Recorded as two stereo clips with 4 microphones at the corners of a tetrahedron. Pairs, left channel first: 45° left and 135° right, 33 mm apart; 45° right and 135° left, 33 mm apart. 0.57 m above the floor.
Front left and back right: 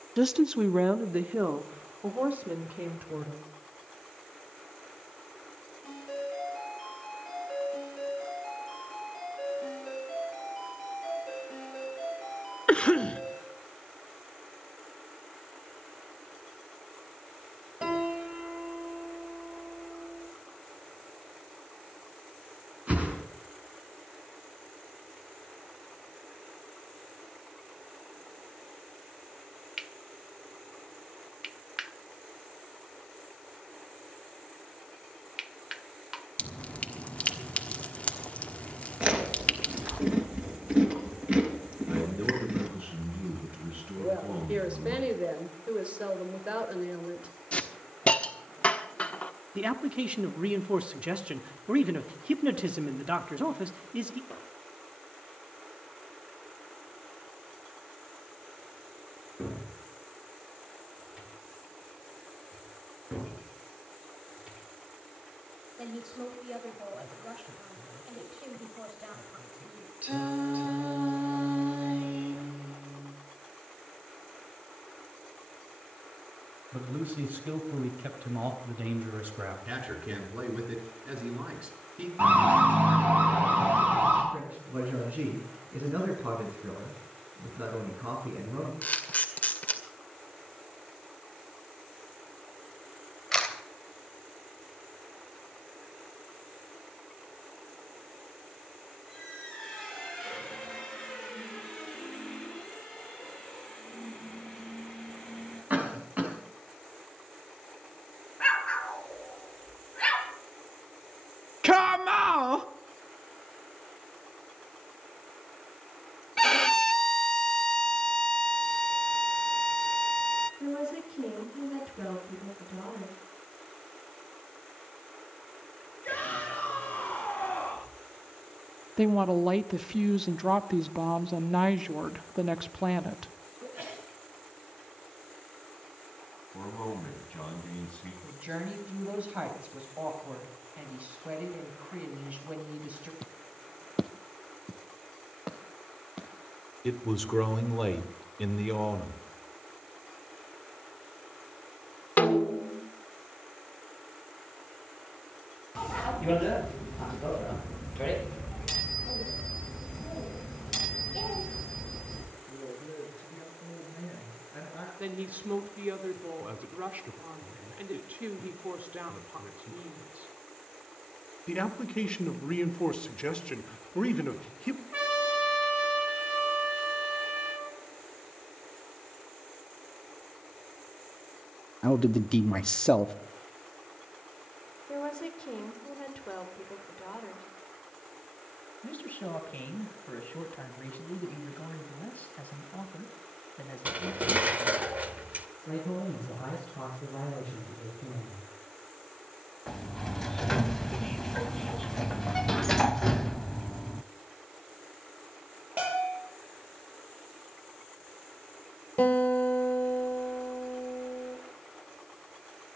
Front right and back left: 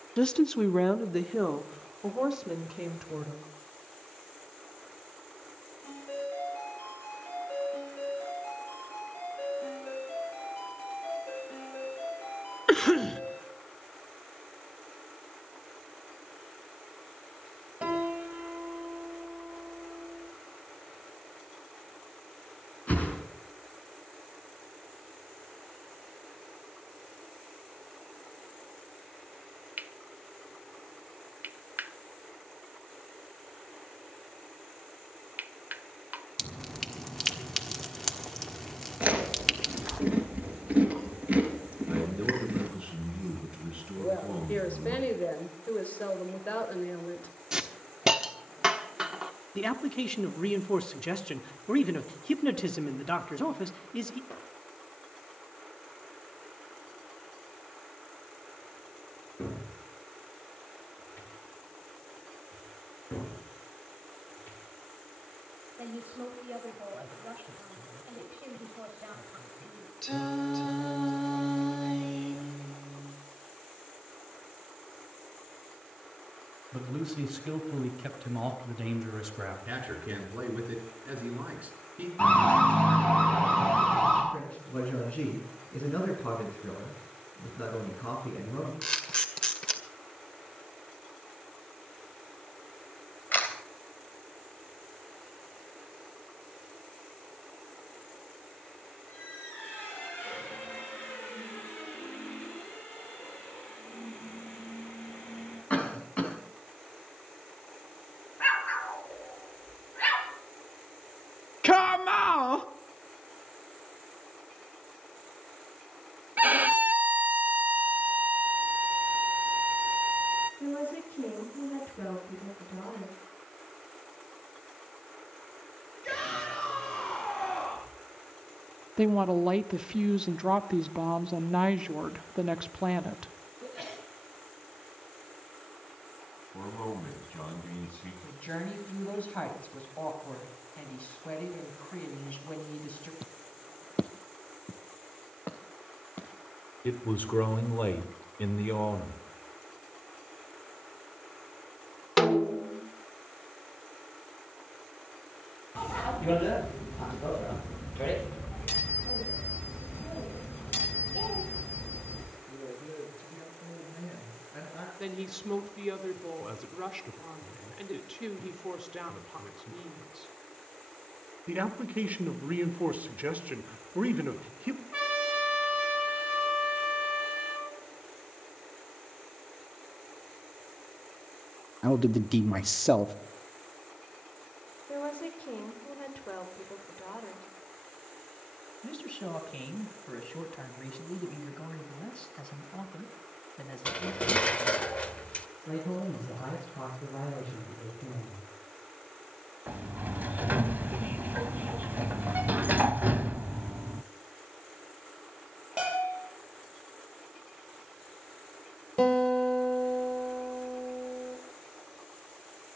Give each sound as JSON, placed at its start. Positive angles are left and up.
{"t": 0.2, "sound": "a woman speaking", "azimuth_deg": -55, "distance_m": 0.7}
{"t": 5.8, "sound": "a ringtone", "azimuth_deg": -35, "distance_m": 9.5}
{"t": 12.7, "sound": "a cough", "azimuth_deg": 25, "distance_m": 0.7}
{"t": 17.8, "sound": "a piano", "azimuth_deg": -175, "distance_m": 3.5}
{"t": 22.9, "sound": "a whoosh", "azimuth_deg": -85, "distance_m": 4.5}
{"t": 29.8, "sound": "cutlery clinking", "azimuth_deg": 155, "distance_m": 0.8}
{"t": 36.4, "sound": "dripping", "azimuth_deg": 30, "distance_m": 1.4}
{"t": 39.0, "sound": "chewing", "azimuth_deg": -175, "distance_m": 3.5}
{"t": 41.9, "sound": "a man speaking", "azimuth_deg": -155, "distance_m": 6.5}
{"t": 44.0, "sound": "a woman speaking", "azimuth_deg": -80, "distance_m": 2.5}
{"t": 47.5, "sound": "a hiss", "azimuth_deg": 75, "distance_m": 1.3}
{"t": 49.5, "sound": "a man speaking", "azimuth_deg": -100, "distance_m": 1.1}
{"t": 54.3, "sound": "a clap", "azimuth_deg": -30, "distance_m": 10.0}
{"t": 59.4, "sound": "a cupboard door", "azimuth_deg": -60, "distance_m": 7.5}
{"t": 65.8, "sound": "a woman speaking", "azimuth_deg": 155, "distance_m": 3.0}
{"t": 70.0, "sound": "singing", "azimuth_deg": -125, "distance_m": 2.0}
{"t": 76.7, "sound": "a man speaking", "azimuth_deg": -145, "distance_m": 4.0}
{"t": 79.7, "sound": "a man speaking", "azimuth_deg": -175, "distance_m": 5.5}
{"t": 82.2, "sound": "a siren", "azimuth_deg": -100, "distance_m": 7.0}
{"t": 84.3, "sound": "a man speaking", "azimuth_deg": -95, "distance_m": 6.0}
{"t": 88.8, "sound": "a camera shutter", "azimuth_deg": 10, "distance_m": 1.9}
{"t": 93.3, "sound": "a camera shutter", "azimuth_deg": -25, "distance_m": 3.0}
{"t": 99.1, "sound": "a squeak", "azimuth_deg": -40, "distance_m": 9.5}
{"t": 105.7, "sound": "a cough", "azimuth_deg": -95, "distance_m": 4.5}
{"t": 108.4, "sound": "an explosion", "azimuth_deg": -10, "distance_m": 2.5}
{"t": 111.6, "sound": "a shout", "azimuth_deg": -80, "distance_m": 0.8}
{"t": 116.4, "sound": "a violin", "azimuth_deg": 120, "distance_m": 0.5}
{"t": 120.6, "sound": "a woman speaking", "azimuth_deg": -70, "distance_m": 7.0}
{"t": 126.0, "sound": "a shout", "azimuth_deg": 5, "distance_m": 7.0}
{"t": 129.0, "sound": "a woman speaking", "azimuth_deg": 165, "distance_m": 0.7}
{"t": 133.6, "sound": "a sneeze", "azimuth_deg": -135, "distance_m": 8.5}
{"t": 136.5, "sound": "a man speaking", "azimuth_deg": -10, "distance_m": 4.5}
{"t": 138.2, "sound": "a woman speaking", "azimuth_deg": -85, "distance_m": 4.0}
{"t": 143.2, "sound": "footsteps", "azimuth_deg": 90, "distance_m": 0.6}
{"t": 146.8, "sound": "a man speaking", "azimuth_deg": -40, "distance_m": 1.8}
{"t": 152.2, "sound": "a snare drum", "azimuth_deg": 40, "distance_m": 1.8}
{"t": 155.8, "sound": "a bicycle bell", "azimuth_deg": -30, "distance_m": 9.5}
{"t": 162.5, "sound": "a woman speaking", "azimuth_deg": -5, "distance_m": 8.0}
{"t": 165.0, "sound": "a woman speaking", "azimuth_deg": -150, "distance_m": 1.5}
{"t": 171.5, "sound": "a man speaking", "azimuth_deg": 105, "distance_m": 1.4}
{"t": 174.9, "sound": "a trumpet", "azimuth_deg": -165, "distance_m": 5.5}
{"t": 181.8, "sound": "a man speaking", "azimuth_deg": 45, "distance_m": 0.6}
{"t": 184.9, "sound": "a woman speaking", "azimuth_deg": -10, "distance_m": 2.5}
{"t": 188.8, "sound": "a man speaking", "azimuth_deg": 10, "distance_m": 3.0}
{"t": 193.8, "sound": "cutlery clinking", "azimuth_deg": -95, "distance_m": 1.1}
{"t": 195.6, "sound": "a man speaking", "azimuth_deg": -15, "distance_m": 9.5}
{"t": 199.7, "sound": "a sliding door", "azimuth_deg": 125, "distance_m": 0.6}
{"t": 205.8, "sound": "a bell", "azimuth_deg": -165, "distance_m": 8.5}
{"t": 209.0, "sound": "a guitar", "azimuth_deg": 10, "distance_m": 2.5}